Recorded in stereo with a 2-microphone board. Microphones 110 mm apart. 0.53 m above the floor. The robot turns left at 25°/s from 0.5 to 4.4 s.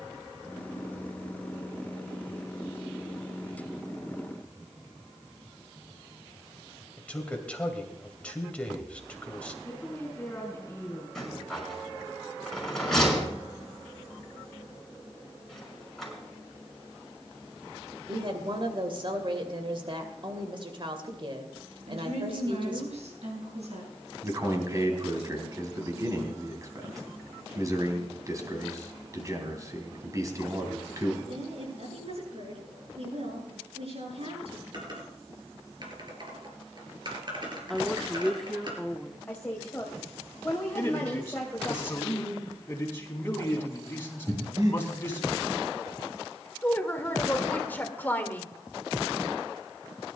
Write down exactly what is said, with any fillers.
It took a tugging of two days to go sniffing there on the ear. We had one of those celebrated dinners that only Mister Childs could give, and I heard speeches. The coin paid for the drink is the beginning of the expense. Misery, disgrace, degeneracy, bestiality, too. Then, if nothing has occurred, we will, we shall have to. I want to live here always. I say took. When we have money aside for that. That its humiliating decency must disappear. Who ever heard of a woodchuck climbing?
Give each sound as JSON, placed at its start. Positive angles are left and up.
{"t": 7.0, "sound": "a man speaking", "side_deg": 10, "distance_m": 2.5}
{"t": 9.6, "sound": "a woman speaking", "side_deg": 20, "distance_m": 5.0}
{"t": 11.2, "sound": "a rattle", "side_deg": 5, "distance_m": 6.0}
{"t": 18.1, "sound": "a woman speaking", "side_deg": -50, "distance_m": 2.5}
{"t": 21.9, "sound": "a woman speaking", "side_deg": -80, "distance_m": 5.5}
{"t": 24.2, "sound": "a man speaking", "side_deg": -30, "distance_m": 3.5}
{"t": 31.2, "sound": "a woman speaking", "side_deg": -65, "distance_m": 7.5}
{"t": 34.7, "sound": "typing on a keyboard", "side_deg": -45, "distance_m": 3.5}
{"t": 37.7, "sound": "a woman speaking", "side_deg": 5, "distance_m": 0.7}
{"t": 39.3, "sound": "a woman speaking", "side_deg": 15, "distance_m": 2.0}
{"t": 40.8, "sound": "a man speaking", "side_deg": 20, "distance_m": 4.0}
{"t": 44.3, "sound": "breathing", "side_deg": -35, "distance_m": 4.5}
{"t": 46.6, "sound": "a woman speaking", "side_deg": 15, "distance_m": 1.7}